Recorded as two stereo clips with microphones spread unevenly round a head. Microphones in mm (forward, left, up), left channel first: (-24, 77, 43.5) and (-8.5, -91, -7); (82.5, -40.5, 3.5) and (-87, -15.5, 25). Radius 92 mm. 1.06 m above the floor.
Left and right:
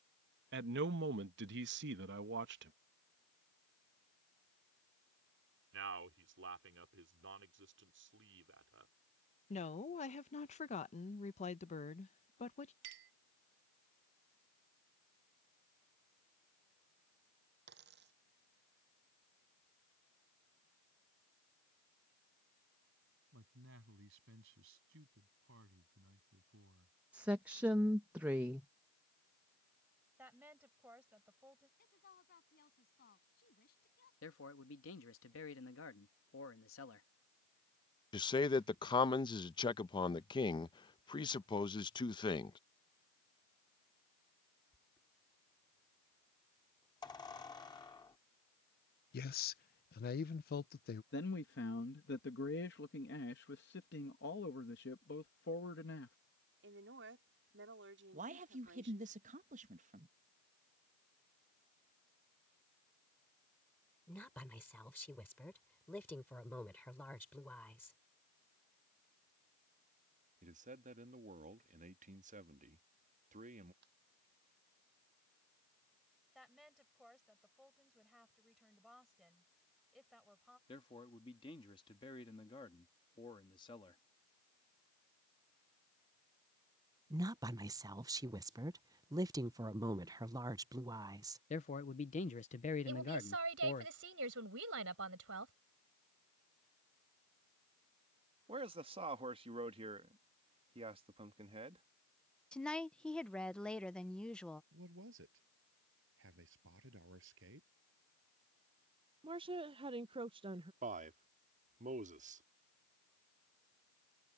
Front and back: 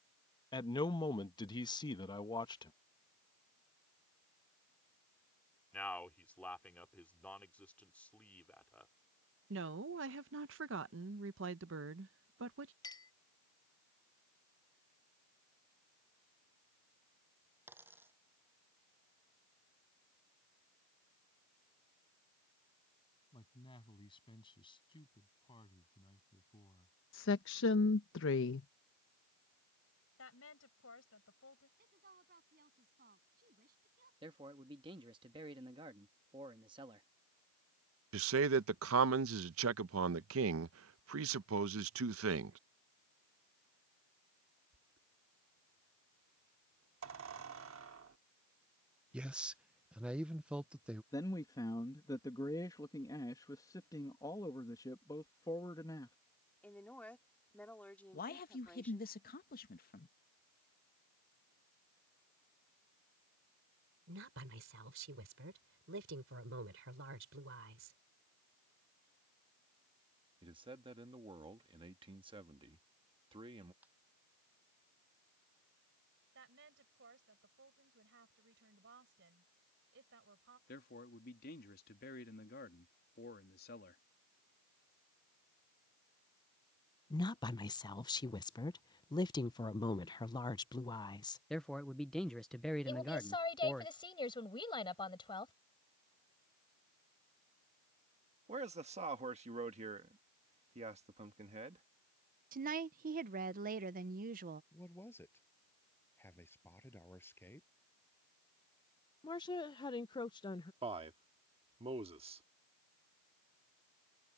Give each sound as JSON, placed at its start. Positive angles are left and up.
{"t": 0.5, "sound": "a man speaking", "azimuth_deg": -75}
{"t": 5.7, "sound": "a man speaking", "azimuth_deg": -90}
{"t": 9.5, "sound": "a woman speaking", "azimuth_deg": 150}
{"t": 12.8, "sound": "a clink", "azimuth_deg": -75}
{"t": 17.7, "sound": "a dropped coin", "azimuth_deg": -110}
{"t": 23.3, "sound": "a man speaking", "azimuth_deg": -70}
{"t": 27.1, "sound": "a woman speaking", "azimuth_deg": -5}
{"t": 30.2, "sound": "a woman speaking", "azimuth_deg": 0}
{"t": 31.8, "sound": "a woman speaking", "azimuth_deg": 125}
{"t": 34.2, "sound": "a man speaking", "azimuth_deg": 105}
{"t": 38.1, "sound": "a man speaking", "azimuth_deg": 160}
{"t": 44.7, "sound": "a squeak", "azimuth_deg": 160}
{"t": 49.1, "sound": "a man speaking", "azimuth_deg": 80}
{"t": 51.1, "sound": "a man speaking", "azimuth_deg": 60}
{"t": 56.6, "sound": "a woman speaking", "azimuth_deg": -90}
{"t": 58.1, "sound": "a man speaking", "azimuth_deg": -40}
{"t": 64.1, "sound": "a woman speaking", "azimuth_deg": 175}
{"t": 70.4, "sound": "a man speaking", "azimuth_deg": -125}
{"t": 73.8, "sound": "a ringtone", "azimuth_deg": -110}
{"t": 76.3, "sound": "a woman speaking", "azimuth_deg": -175}
{"t": 80.7, "sound": "a man speaking", "azimuth_deg": 25}
{"t": 87.1, "sound": "a woman speaking", "azimuth_deg": -55}
{"t": 91.5, "sound": "a man speaking", "azimuth_deg": 65}
{"t": 92.9, "sound": "a woman speaking", "azimuth_deg": -75}
{"t": 98.5, "sound": "a man speaking", "azimuth_deg": -135}
{"t": 102.5, "sound": "a woman speaking", "azimuth_deg": -165}
{"t": 104.7, "sound": "a man speaking", "azimuth_deg": -85}
{"t": 109.2, "sound": "a woman speaking", "azimuth_deg": -60}
{"t": 110.8, "sound": "a man speaking", "azimuth_deg": -130}